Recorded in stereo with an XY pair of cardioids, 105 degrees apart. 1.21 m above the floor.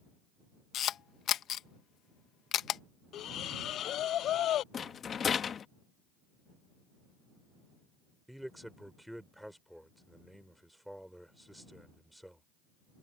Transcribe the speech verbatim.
Felix had procured passports in the name of his father, sister, and himself.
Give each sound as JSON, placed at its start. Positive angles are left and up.
{"t": 0.7, "sound": "a camera shutter", "azimuth_deg": 65}
{"t": 3.1, "sound": "a splash", "azimuth_deg": 65}
{"t": 4.7, "sound": "a rattle", "azimuth_deg": 45}
{"t": 8.3, "sound": "a man speaking", "azimuth_deg": -5}